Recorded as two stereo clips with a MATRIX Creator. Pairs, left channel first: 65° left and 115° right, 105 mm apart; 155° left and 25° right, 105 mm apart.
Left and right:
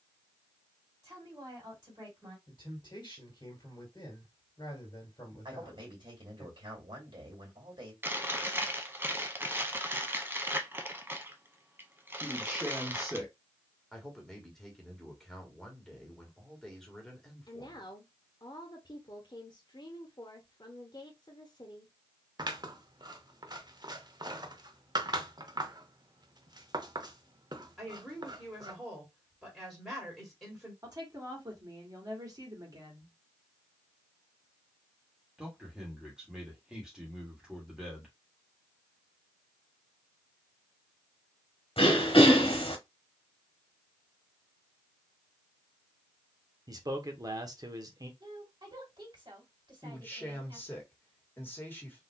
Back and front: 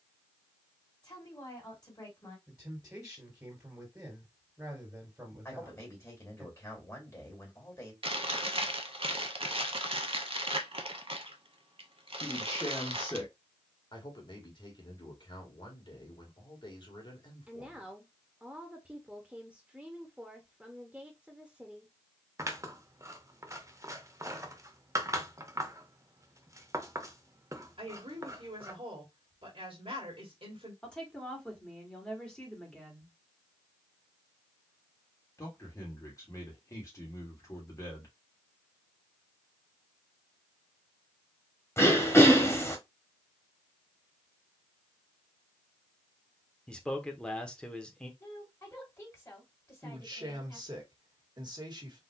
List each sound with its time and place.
1.0 s a woman speaking: 155° right, 2.5 m
2.5 s a man speaking: 40° left, 2.0 m
5.5 s a man speaking: 145° right, 2 m
8.0 s chewing: 45° right, 0.6 m
12.2 s a man speaking: 175° left, 1.2 m
13.9 s a man speaking: 150° left, 1.4 m
17.5 s a woman speaking: 50° left, 0.9 m
22.4 s scissors: 75° right, 0.6 m
27.8 s a woman speaking: 25° right, 1.6 m
30.8 s a woman speaking: 125° right, 1.6 m
35.4 s a man speaking: 170° left, 1.5 m
41.8 s throat clearing: 95° left, 1.1 m
46.7 s a man speaking: 130° right, 0.8 m
48.2 s a woman speaking: 140° right, 2.5 m
49.8 s a man speaking: 5° left, 1.4 m